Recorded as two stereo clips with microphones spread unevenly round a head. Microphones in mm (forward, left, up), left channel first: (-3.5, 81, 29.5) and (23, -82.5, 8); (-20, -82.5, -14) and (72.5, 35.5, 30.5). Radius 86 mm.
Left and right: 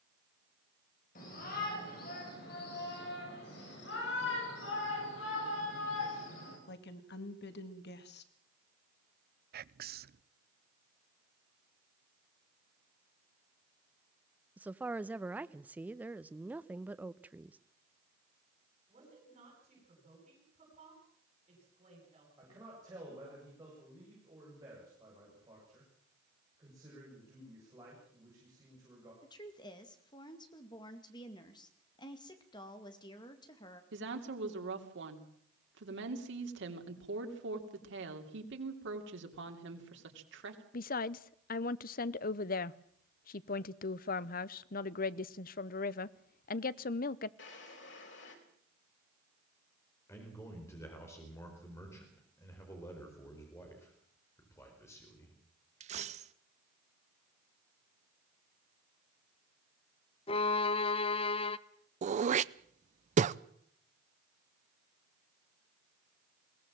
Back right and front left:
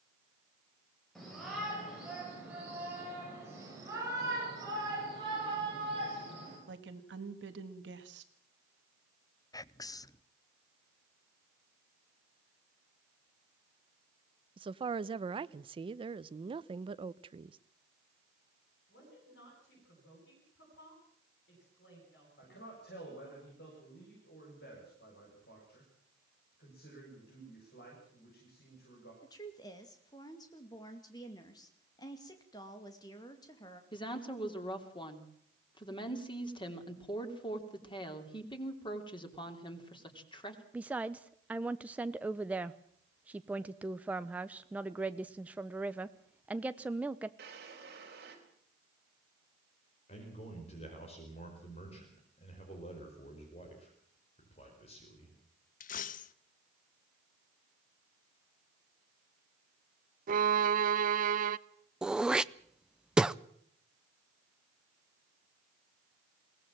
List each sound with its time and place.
1.1 s a shout: 145° left, 6.5 m; by 6.6 s 110° left, 8 m
6.7 s a woman speaking: 75° left, 1.8 m
9.5 s whispering: 75° right, 0.7 m
14.6 s a woman speaking: 5° left, 0.6 m
18.9 s a woman speaking: 135° right, 10 m
22.4 s a man speaking: 150° right, 8.5 m
29.2 s a woman speaking: 165° left, 2 m
33.9 s a woman speaking: 70° right, 3 m
40.7 s a woman speaking: 140° left, 0.6 m
47.4 s a drawer: 85° left, 4 m
50.1 s a man speaking: 175° left, 4.5 m
55.8 s a dropped coin: 115° right, 0.6 m
60.3 s a violin: 45° left, 0.6 m
62.0 s throat clearing: 40° right, 0.5 m